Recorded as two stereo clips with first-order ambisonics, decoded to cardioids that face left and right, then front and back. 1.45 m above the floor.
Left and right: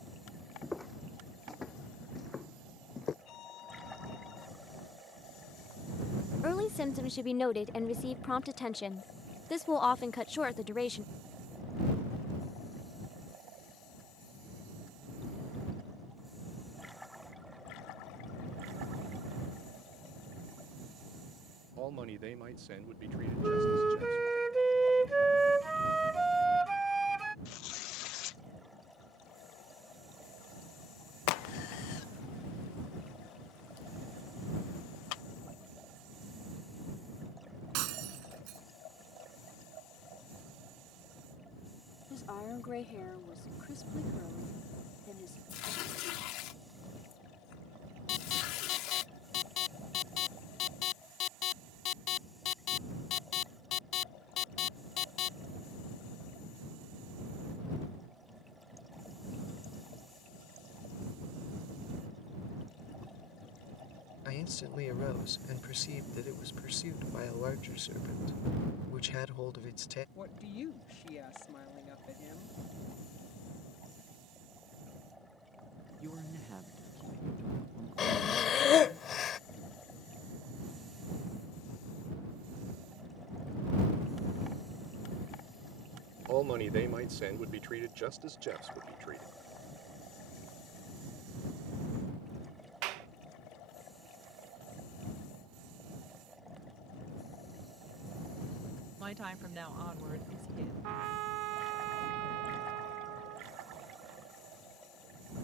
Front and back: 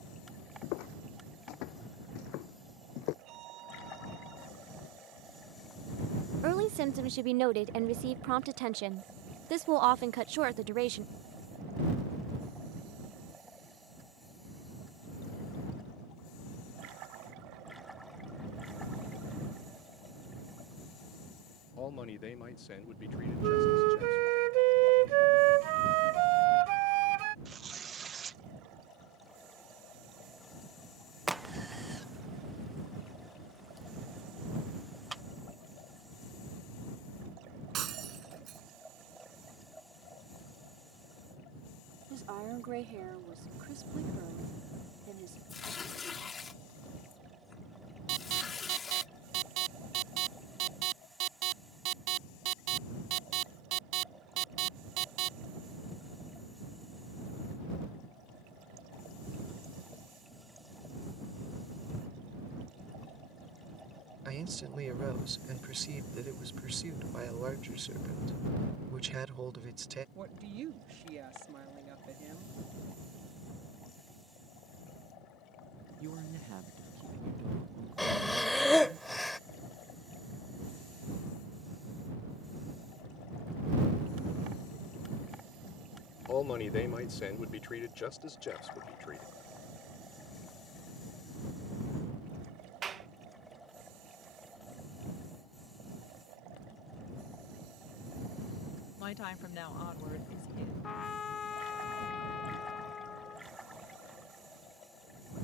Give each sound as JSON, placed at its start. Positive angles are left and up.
{"t": 0.6, "sound": "footsteps", "azimuth_deg": 5}
{"t": 3.2, "sound": "a violin", "azimuth_deg": 135}
{"t": 6.4, "sound": "a woman speaking", "azimuth_deg": 165}
{"t": 21.8, "sound": "a man speaking", "azimuth_deg": -55}
{"t": 23.4, "sound": "a flute", "azimuth_deg": -170}
{"t": 27.4, "sound": "tearing paper", "azimuth_deg": 115}
{"t": 31.3, "sound": "a crack", "azimuth_deg": 95}
{"t": 37.7, "sound": "breaking glass", "azimuth_deg": -120}
{"t": 42.1, "sound": "a woman speaking", "azimuth_deg": 150}
{"t": 45.5, "sound": "tearing paper", "azimuth_deg": 65}
{"t": 48.1, "sound": "an alarm", "azimuth_deg": 140}
{"t": 64.2, "sound": "a man speaking", "azimuth_deg": 115}
{"t": 70.2, "sound": "a woman speaking", "azimuth_deg": 135}
{"t": 76.0, "sound": "a man speaking", "azimuth_deg": -165}
{"t": 78.0, "sound": "breathing", "azimuth_deg": 80}
{"t": 86.3, "sound": "a man speaking", "azimuth_deg": -60}
{"t": 92.8, "sound": "a clap", "azimuth_deg": -115}
{"t": 99.0, "sound": "a woman speaking", "azimuth_deg": -15}
{"t": 100.8, "sound": "a trumpet", "azimuth_deg": -65}